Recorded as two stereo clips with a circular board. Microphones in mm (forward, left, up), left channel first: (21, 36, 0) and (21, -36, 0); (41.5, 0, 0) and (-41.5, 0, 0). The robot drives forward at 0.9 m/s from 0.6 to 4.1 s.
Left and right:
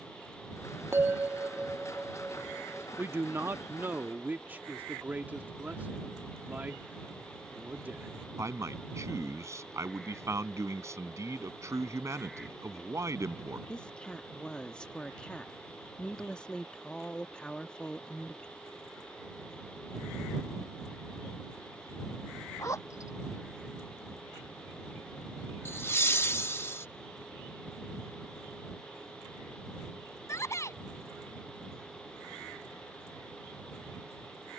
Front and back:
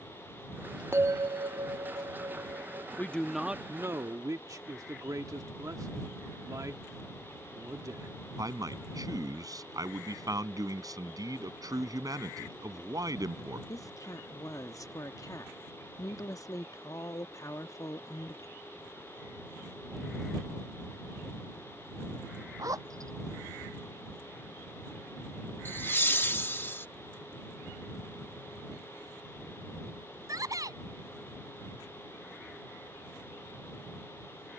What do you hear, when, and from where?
0.9 s a bell: 130° right; by 2.9 s 170° right
3.0 s a man speaking: 55° right; by 8.1 s 145° right
8.4 s a man speaking: 135° right
13.7 s a woman speaking: 20° left
22.6 s a zipper: 135° left
25.6 s laughter: 55° left
30.3 s a shout: 135° left